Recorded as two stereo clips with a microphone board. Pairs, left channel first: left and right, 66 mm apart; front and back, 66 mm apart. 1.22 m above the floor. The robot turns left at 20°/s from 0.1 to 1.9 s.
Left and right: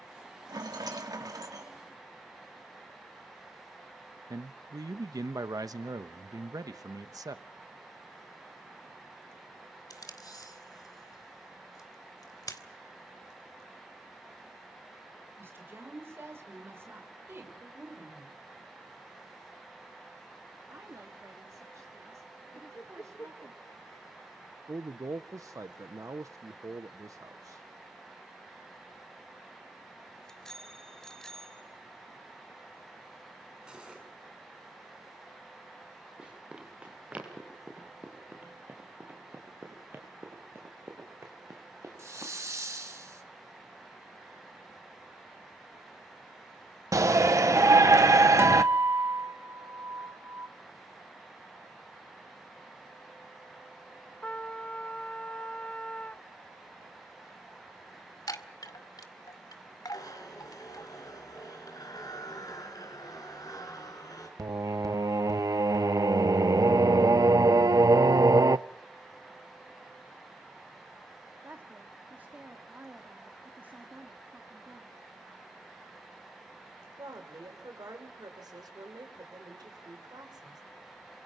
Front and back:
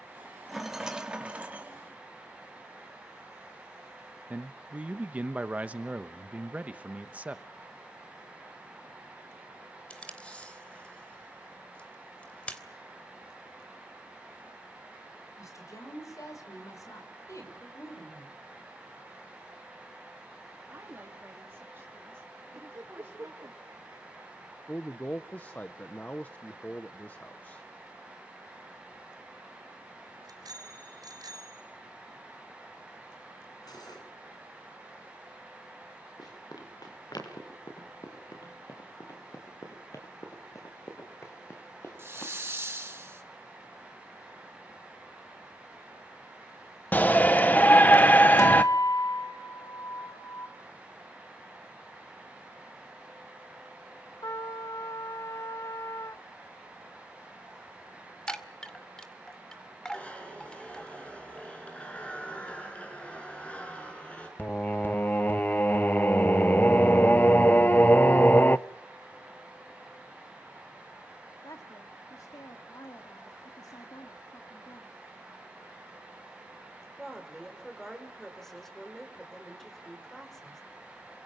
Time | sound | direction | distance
0.5 | a rattle | 90° right | 2.5 m
4.3 | a man speaking | 110° right | 1.1 m
9.9 | tape being pulled | 70° left | 3 m
15.4 | a woman speaking | 35° right | 5.5 m
20.7 | a woman speaking | 125° right | 2.5 m
22.5 | laughter | 130° left | 5 m
24.7 | a man speaking | 65° right | 0.7 m
30.2 | a bicycle bell | 175° left | 5 m
33.7 | cutlery clinking | 10° right | 8.5 m
36.2 | running footsteps | 15° right | 8 m
42.0 | a hiss | 130° right | 2 m
46.9 | a shout | 60° right | 1.0 m
48.4 | a guitar | 40° right | 1.9 m
54.2 | a trumpet | 20° left | 0.9 m
58.3 | a chime | 75° left | 2 m
59.9 | a zipper | 70° left | 5 m
64.4 | singing | 65° right | 0.7 m
71.4 | a woman speaking | 25° right | 2 m
77.0 | a woman speaking | 85° right | 4.5 m